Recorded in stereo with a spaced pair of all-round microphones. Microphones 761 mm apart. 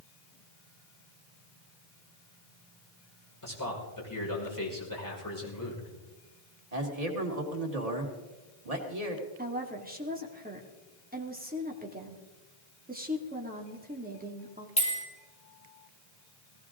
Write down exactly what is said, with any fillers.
A spot appeared on the face of the half-risen moon. As Abram opened the door, wet-eared. However, she wasn't hurt, and was soon up again. The sheep went on with her knitting off.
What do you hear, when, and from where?
3.4 s a man speaking: 25° left (ahead or behind), 5 m
6.7 s a man speaking: 50° right (ahead or behind), 2 m
9.4 s a woman speaking: 10° right (ahead or behind), 2.5 m
14.8 s a bell: 10° left (ahead or behind), 2.5 m